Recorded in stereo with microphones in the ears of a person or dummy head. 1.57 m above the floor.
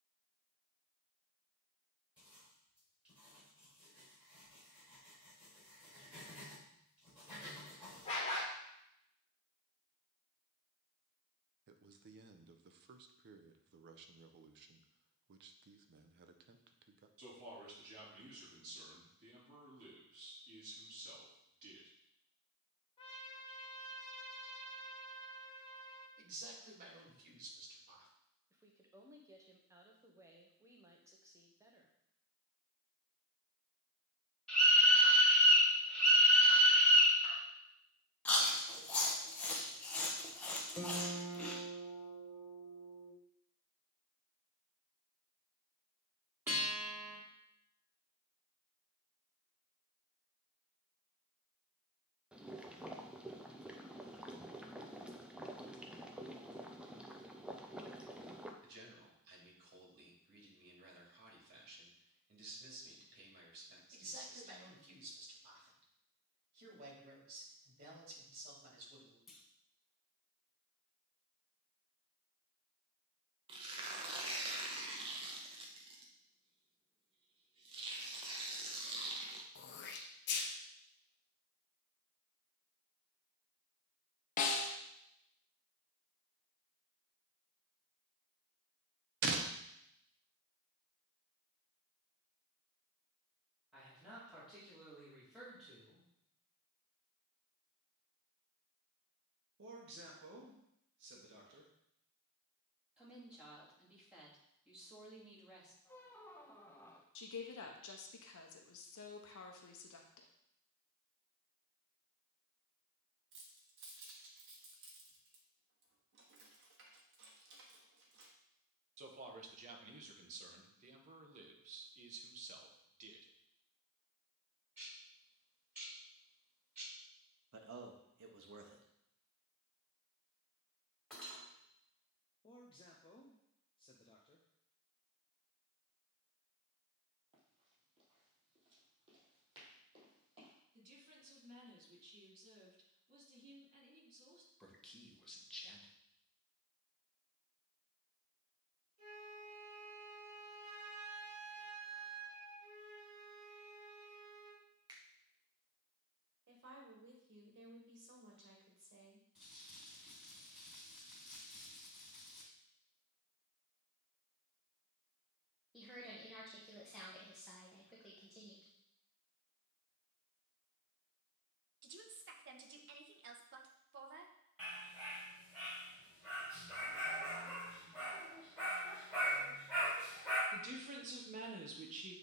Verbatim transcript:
It was the end of the first period of the Russian Revolution, which these men had attempted to guide. So far as the Japanese are concerned, the Emperor lives, is himself dead. Exactly my own views, Mister Bach. If we could only get him out of the way, we might succeed better. And dismissed me to pay my respects. Exactly my own views, Mister Bachand. Here Wang rose, and balancing himself on his wooden leap. I have not particularly referred to. For example, said the doctor. Come in, child, and be fed. You sorely need rest. She gave it up just because it was so powerfully seductive. So far as the Japanese are concerned, the Emperor lives, is himself dead. But oh, it was worth it. For example, said the doctor. The difference of manners which he observed was to him an inexhaustible. For the key was enchanted. If I were with you, there would be so much I could say. He heard an inarticulate sound at his side and quickly continued. Did you expect them to do anything else but bother? The difference of manners which he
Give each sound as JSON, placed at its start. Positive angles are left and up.
{"t": 2.2, "sound": "writing", "side_deg": -10, "distance_m": 4.0}
{"t": 8.1, "sound": "a dog barking", "side_deg": 35, "distance_m": 2.0}
{"t": 11.7, "sound": "a man speaking", "side_deg": -55, "distance_m": 0.8}
{"t": 17.2, "sound": "a man speaking", "side_deg": -45, "distance_m": 3.5}
{"t": 23.0, "sound": "a trumpet", "side_deg": 30, "distance_m": 0.9}
{"t": 26.2, "sound": "a man speaking", "side_deg": -50, "distance_m": 2.5}
{"t": 28.5, "sound": "a woman speaking", "side_deg": -15, "distance_m": 1.1}
{"t": 34.5, "sound": "a scream", "side_deg": 10, "distance_m": 1.7}
{"t": 38.2, "sound": "chewing", "side_deg": 5, "distance_m": 1.0}
{"t": 40.8, "sound": "a guitar", "side_deg": 5, "distance_m": 2.5}
{"t": 46.5, "sound": "a guitar", "side_deg": -10, "distance_m": 2.0}
{"t": 52.3, "sound": "boiling", "side_deg": -5, "distance_m": 0.6}
{"t": 58.6, "sound": "a man speaking", "side_deg": -50, "distance_m": 2.5}
{"t": 63.9, "sound": "a man speaking", "side_deg": -45, "distance_m": 3.5}
{"t": 69.3, "sound": "a clunk", "side_deg": 0, "distance_m": 1.1}
{"t": 73.5, "sound": "tearing paper", "side_deg": -25, "distance_m": 0.9}
{"t": 79.5, "sound": "throat clearing", "side_deg": 55, "distance_m": 0.7}
{"t": 84.4, "sound": "a snare drum", "side_deg": 40, "distance_m": 1.0}
{"t": 89.2, "sound": "a door slam", "side_deg": -40, "distance_m": 0.7}
{"t": 93.7, "sound": "a man speaking", "side_deg": -5, "distance_m": 2.5}
{"t": 99.6, "sound": "a man speaking", "side_deg": -65, "distance_m": 1.4}
{"t": 103.0, "sound": "a woman speaking", "side_deg": -10, "distance_m": 2.5}
{"t": 105.8, "sound": "a squeak", "side_deg": 15, "distance_m": 1.0}
{"t": 107.2, "sound": "a woman speaking", "side_deg": 75, "distance_m": 1.1}
{"t": 113.3, "sound": "keys jangling", "side_deg": -60, "distance_m": 1.4}
{"t": 119.0, "sound": "a man speaking", "side_deg": -45, "distance_m": 1.4}
{"t": 124.8, "sound": "ticking", "side_deg": -10, "distance_m": 4.5}
{"t": 127.5, "sound": "a man speaking", "side_deg": -65, "distance_m": 1.0}
{"t": 131.1, "sound": "cutlery clinking", "side_deg": 0, "distance_m": 3.0}
{"t": 132.4, "sound": "a man speaking", "side_deg": 25, "distance_m": 0.7}
{"t": 137.3, "sound": "running footsteps", "side_deg": -30, "distance_m": 2.5}
{"t": 140.7, "sound": "a woman speaking", "side_deg": -50, "distance_m": 3.5}
{"t": 144.6, "sound": "a man speaking", "side_deg": 0, "distance_m": 1.5}
{"t": 149.0, "sound": "a flute", "side_deg": -40, "distance_m": 4.5}
{"t": 154.9, "sound": "a finger snap", "side_deg": -20, "distance_m": 0.9}
{"t": 156.5, "sound": "a woman speaking", "side_deg": -60, "distance_m": 1.5}
{"t": 159.3, "sound": "crumpling", "side_deg": 0, "distance_m": 2.5}
{"t": 165.7, "sound": "a woman speaking", "side_deg": 0, "distance_m": 1.3}
{"t": 171.8, "sound": "a woman speaking", "side_deg": -60, "distance_m": 1.1}
{"t": 174.6, "sound": "a dog barking", "side_deg": -10, "distance_m": 4.0}
{"t": 180.5, "sound": "a woman speaking", "side_deg": -45, "distance_m": 1.0}